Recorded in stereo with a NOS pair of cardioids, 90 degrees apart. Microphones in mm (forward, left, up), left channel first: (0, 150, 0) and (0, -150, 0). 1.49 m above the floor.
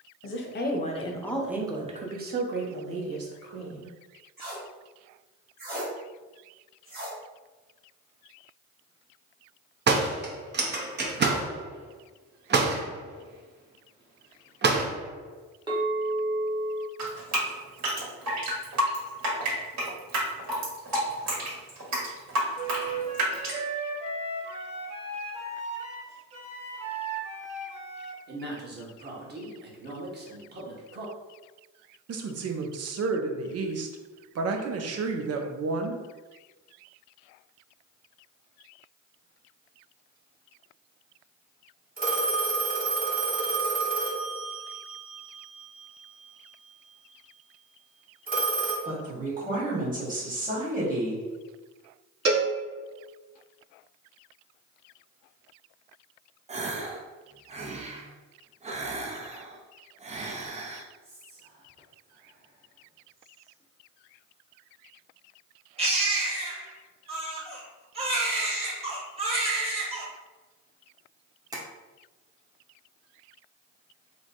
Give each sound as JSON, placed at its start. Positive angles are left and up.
{"t": 0.2, "sound": "a woman speaking", "azimuth_deg": 45, "distance_m": 1.0}
{"t": 4.4, "sound": "tape being pulled", "azimuth_deg": -30, "distance_m": 1.6}
{"t": 9.9, "sound": "a door slam", "azimuth_deg": -35, "distance_m": 0.8}
{"t": 15.7, "sound": "a clink", "azimuth_deg": -15, "distance_m": 1.1}
{"t": 17.0, "sound": "dripping", "azimuth_deg": -65, "distance_m": 1.8}
{"t": 22.6, "sound": "a flute", "azimuth_deg": -20, "distance_m": 0.9}
{"t": 28.3, "sound": "a man speaking", "azimuth_deg": -30, "distance_m": 1.4}
{"t": 32.1, "sound": "a woman speaking", "azimuth_deg": -50, "distance_m": 0.7}
{"t": 42.0, "sound": "a phone ringing", "azimuth_deg": -25, "distance_m": 1.2}
{"t": 48.9, "sound": "a woman speaking", "azimuth_deg": -25, "distance_m": 1.7}
{"t": 52.2, "sound": "a cowbell", "azimuth_deg": -45, "distance_m": 1.5}
{"t": 56.5, "sound": "a gasp", "azimuth_deg": -20, "distance_m": 0.6}
{"t": 61.0, "sound": "whispering", "azimuth_deg": -20, "distance_m": 1.2}
{"t": 65.8, "sound": "a baby crying", "azimuth_deg": -20, "distance_m": 1.3}
{"t": 71.5, "sound": "tapping", "azimuth_deg": -10, "distance_m": 0.9}